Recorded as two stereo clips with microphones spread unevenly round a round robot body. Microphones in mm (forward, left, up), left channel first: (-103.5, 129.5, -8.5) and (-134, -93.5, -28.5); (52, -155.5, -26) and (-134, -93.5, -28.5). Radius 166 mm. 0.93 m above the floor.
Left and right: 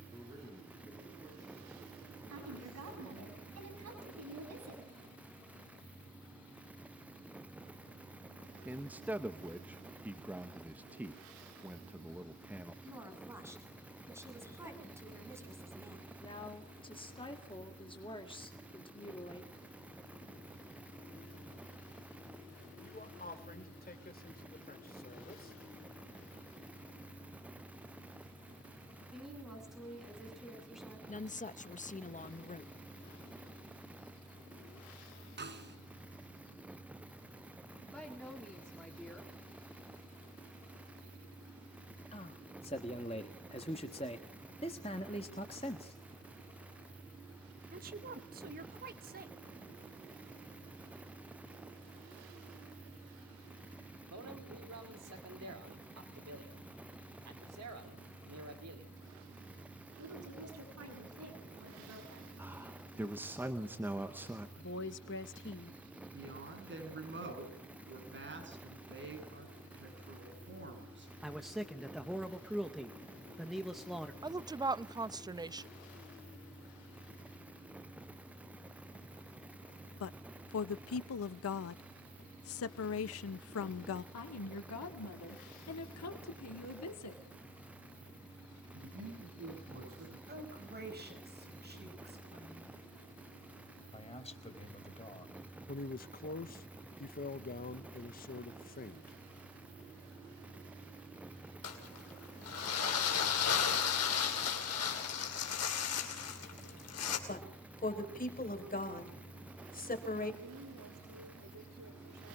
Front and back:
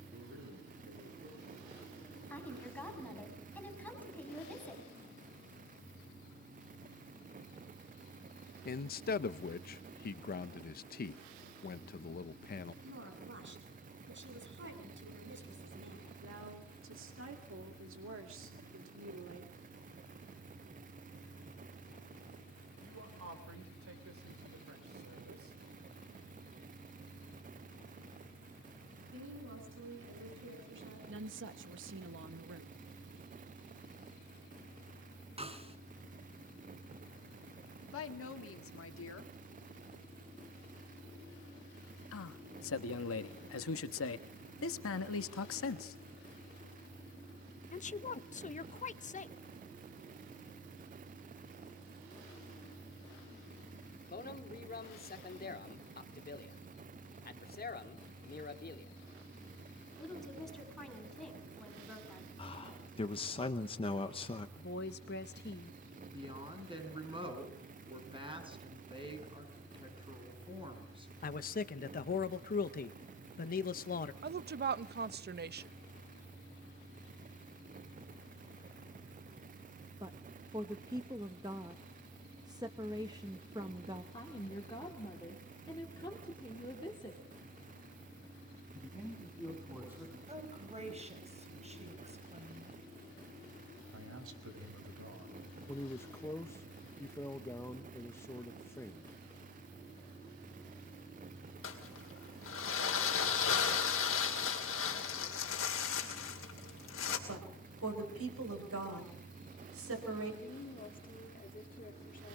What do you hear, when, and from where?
0.1 s a man speaking: 170° right, 10 m
2.3 s a woman speaking: 100° right, 6 m
8.7 s a man speaking: 20° right, 0.6 m
12.8 s a woman speaking: 175° right, 8 m
16.2 s a woman speaking: 150° left, 2 m
22.8 s a man speaking: 130° left, 4 m
29.1 s a woman speaking: 175° left, 9.5 m
31.1 s a woman speaking: 140° left, 1.0 m
35.4 s a snare drum: 140° right, 2.5 m
37.9 s a woman speaking: 5° right, 1.7 m
42.1 s a man speaking: 10° left, 0.9 m
47.7 s a woman speaking: 60° right, 0.9 m
54.1 s a man speaking: 60° right, 2.5 m
60.0 s a woman speaking: 105° right, 8.5 m
62.4 s a man speaking: 35° right, 0.8 m
64.6 s a woman speaking: 30° left, 0.5 m
66.1 s a woman speaking: 135° right, 7.5 m
71.2 s a man speaking: 15° right, 0.7 m
74.2 s a woman speaking: 170° right, 0.7 m
80.0 s a woman speaking: 85° left, 0.5 m
84.1 s a woman speaking: 60° left, 2.5 m
88.7 s a man speaking: 120° right, 8.5 m
90.3 s a woman speaking: 140° right, 5.5 m
93.9 s a man speaking: 145° left, 4.5 m
95.7 s a man speaking: 55° left, 0.6 m
101.6 s crumpling: 35° left, 2.5 m
107.3 s a woman speaking: 135° left, 5.5 m
110.4 s a woman speaking: 65° right, 2.5 m